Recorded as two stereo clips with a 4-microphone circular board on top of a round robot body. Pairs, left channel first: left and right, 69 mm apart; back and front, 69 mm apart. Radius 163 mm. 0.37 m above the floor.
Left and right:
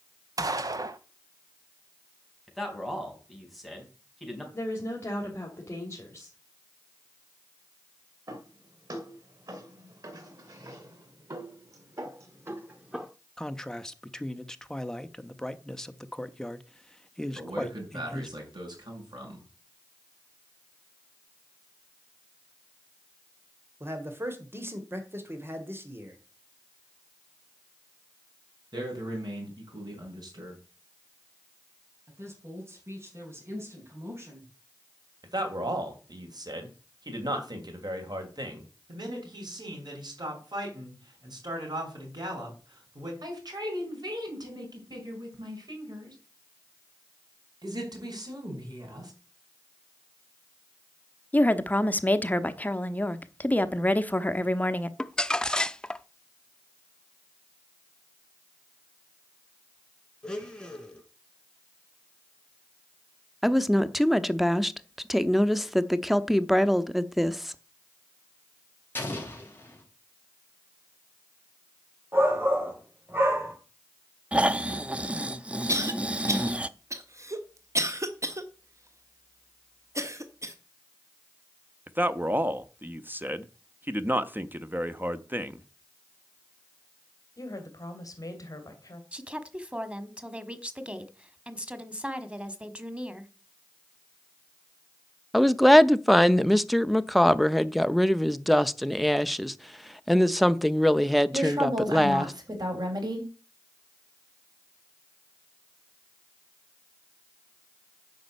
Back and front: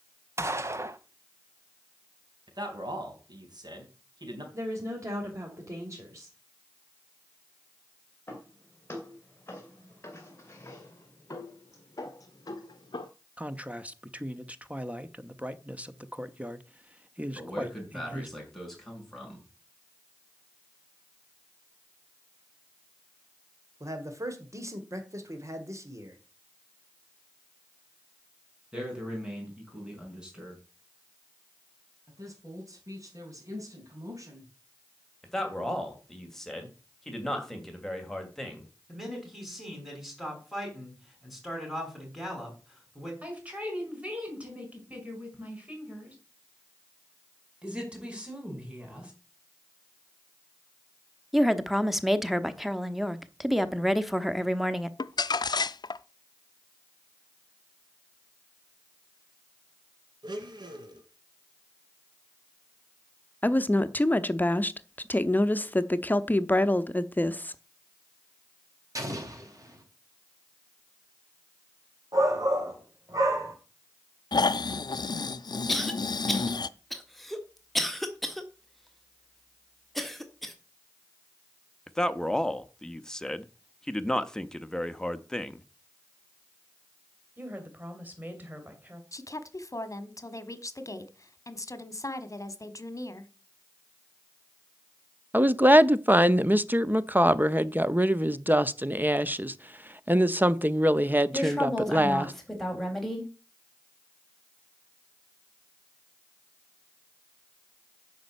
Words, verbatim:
If that were all, the youth said, he did not. There is no doubt about the dangers. Contrast between its twilight and the brightness of the courtyard is But where quite could batteries like those come from? We'll have the first decent breakfast we've had this year. There they remained equally undisturbed. At this bold speech there was instant commotion. If that were all, the youth said, he did not think it a very hard thing. The minute he seen that he stopped fighting and started off at a gallop, the way I've tried in vain to make it bigger with my fingers. Is it to be soon? He asked. You heard the promise made to her by Caroline York to be up and ready for her every morning at... I was not too much abashed to take notice that the Kelpie bridled at this. If that were all, the youth said, he did not think it a very hard thing. You heard the promise made to her by Carol. She kept before them till they reached the gate, and stood inside of it as they drew near. I was glad to find that Mister Micawber had got rid of his dust and ashes, and that something really had turned up at last. Without remedy.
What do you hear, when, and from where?
0.4 s a gunshot: 50° right, 0.5 m
2.5 s a man speaking: straight ahead, 3.5 m
4.5 s a woman speaking: 40° left, 3 m
8.3 s footsteps: 120° right, 4.5 m; by 13.1 s straight behind, 0.6 m
13.4 s a man speaking: 20° left, 1.1 m
17.4 s a man speaking: 95° right, 6 m
23.8 s a man speaking: 35° right, 2.0 m
28.7 s a man speaking: 75° right, 4.5 m
32.1 s a woman speaking: 40° right, 4 m
35.2 s a man speaking: 95° right, 2.5 m
38.9 s a man speaking: 85° right, 6.5 m
43.2 s a man speaking: 70° right, 5 m
47.6 s a woman speaking: 75° right, 5.5 m
51.3 s a woman speaking: 85° left, 1.1 m
55.0 s crumpling: 170° left, 0.5 m
60.2 s a blender: 10° left, 1.8 m
63.4 s a woman speaking: 175° right, 0.9 m
69.0 s an explosion: 30° left, 3.5 m
72.1 s a shout: 35° right, 3 m
74.3 s snoring: 165° right, 0.5 m
75.7 s a cough: 90° right, 1.6 m
81.9 s a man speaking: 110° right, 1.1 m
87.4 s a woman speaking: 65° left, 2.5 m
89.1 s a woman speaking: 160° right, 1.5 m
95.3 s a woman speaking: straight ahead, 0.8 m
101.3 s a woman speaking: 95° right, 4 m